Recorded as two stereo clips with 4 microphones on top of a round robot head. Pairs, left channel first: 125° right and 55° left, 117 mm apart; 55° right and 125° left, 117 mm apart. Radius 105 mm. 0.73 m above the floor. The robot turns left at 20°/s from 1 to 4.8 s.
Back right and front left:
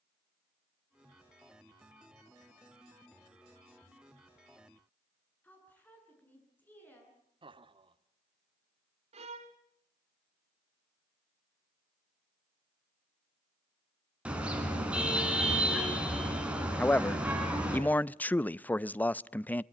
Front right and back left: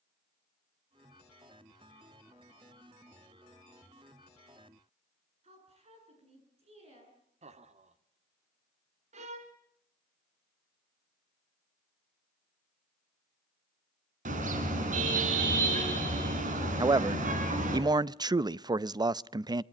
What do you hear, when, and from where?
5.4 s a woman speaking: 160° left, 9 m
7.4 s laughter: 100° left, 1.6 m
9.1 s a violin: 90° left, 1.5 m
14.2 s a car horn: 135° left, 4 m
16.8 s a man speaking: 165° left, 0.6 m